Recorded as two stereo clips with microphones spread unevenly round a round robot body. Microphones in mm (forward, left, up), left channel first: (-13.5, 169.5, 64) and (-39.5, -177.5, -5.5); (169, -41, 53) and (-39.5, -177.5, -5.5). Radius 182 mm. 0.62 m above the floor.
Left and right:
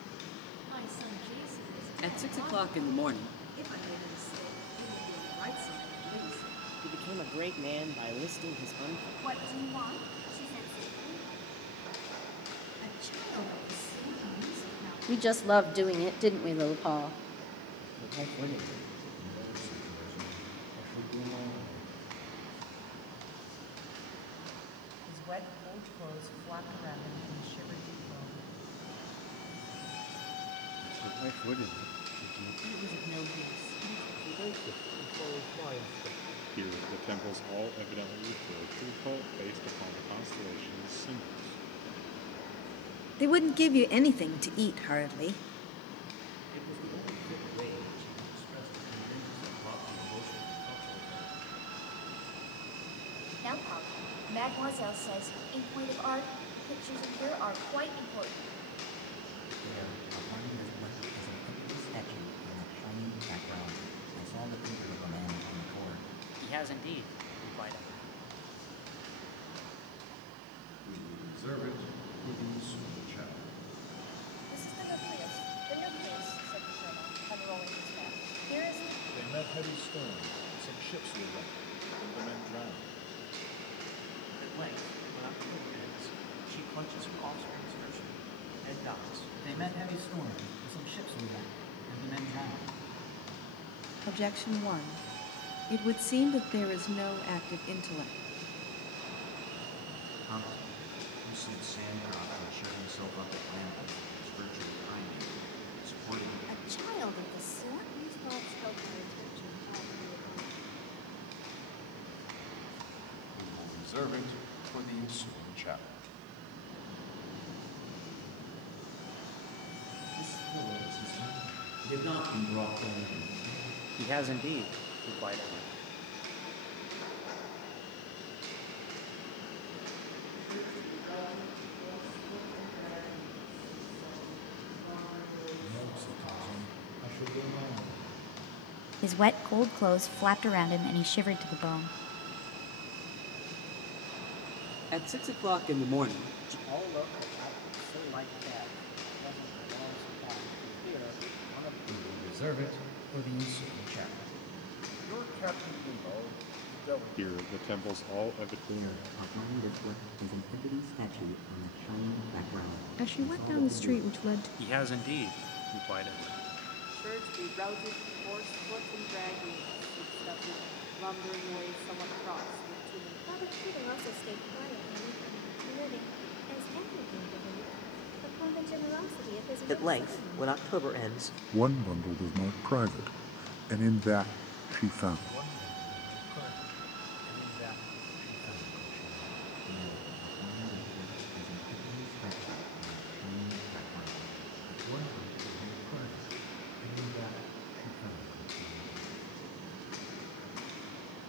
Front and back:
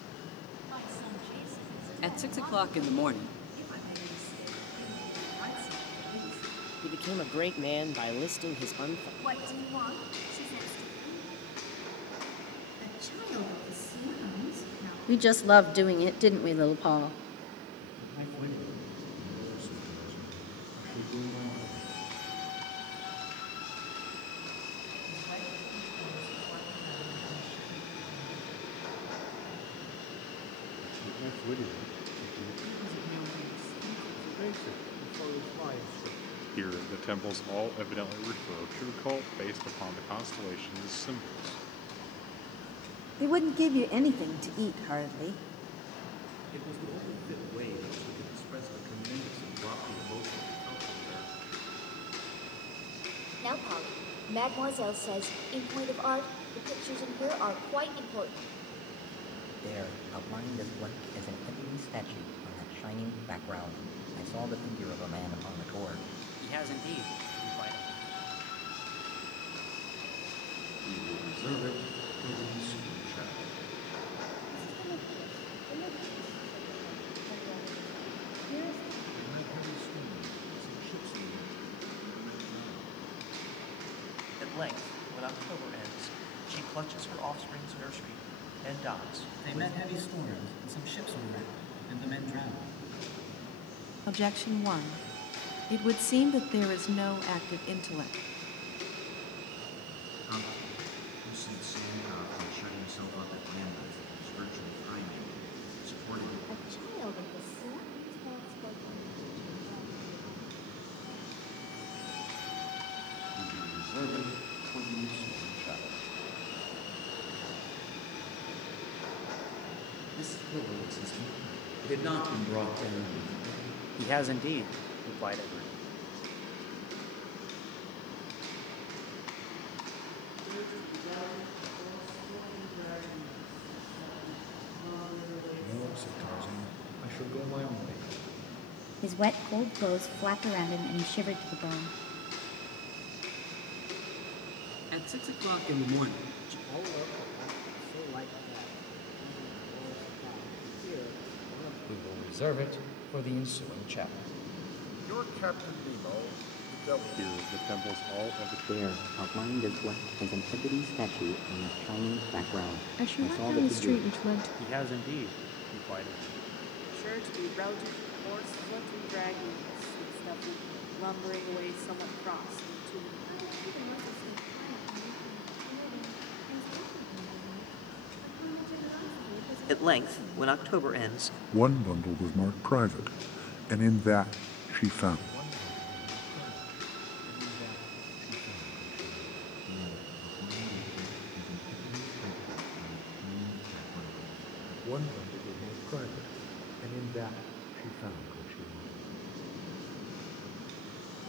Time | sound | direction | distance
0.7 | a woman speaking | 150° right | 5 m
2.0 | a man speaking | 30° left | 1.0 m
3.5 | a woman speaking | 140° right | 8 m
6.8 | a man speaking | 45° right | 0.7 m
9.2 | a woman speaking | 10° right | 4.5 m
12.8 | a woman speaking | 95° right | 7 m
15.1 | a woman speaking | 15° right | 0.9 m
17.8 | a man speaking | 170° right | 4 m
19.2 | a man speaking | 105° right | 7.5 m
25.1 | a woman speaking | 170° right | 4.5 m
30.8 | a man speaking | 75° left | 1.3 m
32.6 | a woman speaking | 150° right | 4.5 m
34.2 | a man speaking | 5° left | 1.7 m
36.6 | a man speaking | 75° right | 0.9 m
43.2 | a woman speaking | 150° left | 0.9 m
46.5 | a man speaking | 70° right | 8 m
53.4 | a woman speaking | 80° right | 2.5 m
59.6 | a man speaking | 65° right | 3.5 m
66.4 | a man speaking | 55° left | 1.1 m
70.8 | a man speaking | 40° right | 8.5 m
74.5 | a woman speaking | 110° left | 3.5 m
79.0 | a man speaking | 165° left | 2.5 m
84.4 | a man speaking | 60° right | 4 m
89.4 | a man speaking | 10° right | 6 m
94.1 | a woman speaking | 20° left | 1.0 m
100.3 | a man speaking | 120° right | 7.5 m
106.5 | a woman speaking | 115° left | 2 m
108.0 | a woman speaking | 145° left | 2.5 m
113.3 | a man speaking | 115° left | 3.5 m
120.2 | a woman speaking | 55° right | 8.5 m
124.0 | a man speaking | 65° right | 1.1 m
130.4 | a woman speaking | 85° right | 7 m
135.6 | a man speaking | 55° right | 7.5 m
139.0 | a woman speaking | 100° left | 0.7 m
144.9 | a man speaking | 170° right | 1.3 m
146.7 | a man speaking | 100° left | 2 m
151.9 | a man speaking | 30° right | 3.5 m
155.1 | a man speaking | 15° left | 2.5 m
157.2 | a man speaking | 165° left | 0.6 m
158.7 | a man speaking | 65° right | 2 m
163.0 | a woman speaking | 40° left | 0.6 m
164.6 | a man speaking | 125° left | 1.0 m
166.9 | a woman speaking | 20° right | 1.8 m
173.3 | a woman speaking | 160° left | 2.5 m
179.7 | a man speaking | straight ahead | 1.5 m
181.5 | a man speaking | 70° right | 0.5 m
185.3 | a man speaking | 75° left | 2.5 m
189.7 | a man speaking | 120° right | 6 m
194.8 | a man speaking | 70° right | 2.5 m